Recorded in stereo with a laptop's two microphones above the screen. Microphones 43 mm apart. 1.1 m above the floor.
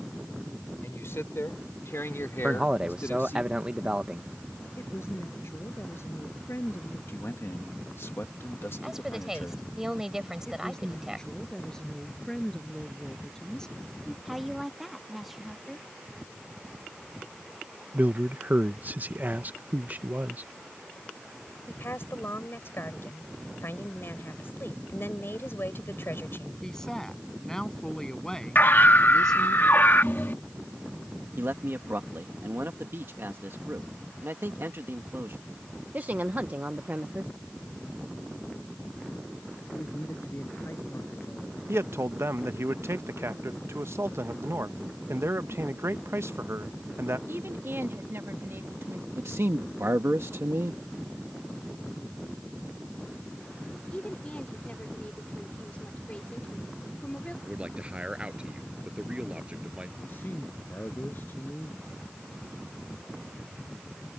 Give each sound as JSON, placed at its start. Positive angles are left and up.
{"t": 0.8, "sound": "a man speaking", "side_deg": 85}
{"t": 2.4, "sound": "a man speaking", "side_deg": -25}
{"t": 4.8, "sound": "a woman speaking", "side_deg": 80}
{"t": 7.1, "sound": "a man speaking", "side_deg": 70}
{"t": 8.8, "sound": "a woman speaking", "side_deg": -15}
{"t": 10.5, "sound": "a woman speaking", "side_deg": 15}
{"t": 14.2, "sound": "a woman speaking", "side_deg": -5}
{"t": 17.9, "sound": "a man speaking", "side_deg": -40}
{"t": 21.7, "sound": "a woman speaking", "side_deg": 65}
{"t": 26.6, "sound": "a woman speaking", "side_deg": 15}
{"t": 28.6, "sound": "a scream", "side_deg": 55}
{"t": 31.4, "sound": "a man speaking", "side_deg": -65}
{"t": 35.9, "sound": "a woman speaking", "side_deg": -40}
{"t": 39.7, "sound": "a man speaking", "side_deg": 80}
{"t": 41.7, "sound": "a man speaking", "side_deg": -80}
{"t": 47.3, "sound": "a woman speaking", "side_deg": -75}
{"t": 49.1, "sound": "a man speaking", "side_deg": -80}
{"t": 53.9, "sound": "a woman speaking", "side_deg": 30}
{"t": 57.5, "sound": "a man speaking", "side_deg": -25}
{"t": 60.0, "sound": "a man speaking", "side_deg": 50}